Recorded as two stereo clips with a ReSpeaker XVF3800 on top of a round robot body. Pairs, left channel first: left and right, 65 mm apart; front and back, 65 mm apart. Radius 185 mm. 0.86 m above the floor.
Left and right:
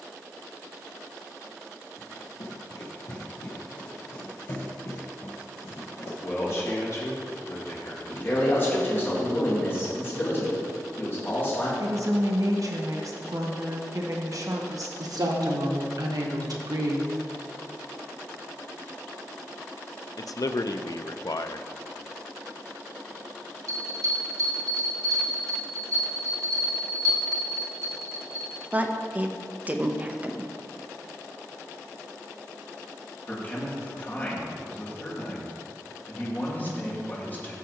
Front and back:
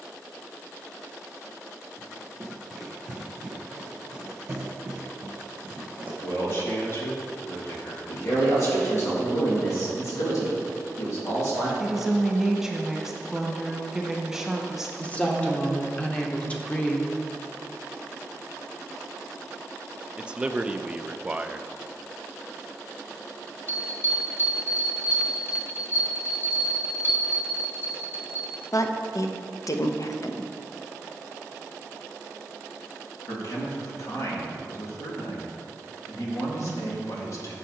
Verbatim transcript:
Welsh unity lived in Carolina ostriches are willingness and stability. It was all smile. It is only nature makes the flounder, giving the sharpest Its optimal, unable to breathe. It's liberty we require. But it didn't happen. Her kenneth Kyne was a third knight, and he won his name by his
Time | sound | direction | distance
2.0 | running footsteps | 65° left | 1.2 m
6.2 | a man speaking | 45° left | 3 m
8.1 | a man speaking | 35° left | 2.5 m
11.8 | a woman speaking | 100° right | 1.5 m
15.0 | a woman speaking | 70° right | 1.5 m
20.2 | a man speaking | 110° left | 0.6 m
23.7 | a bell | 55° right | 2.5 m
28.7 | a woman speaking | 25° right | 0.9 m
33.3 | a man speaking | 30° left | 2.5 m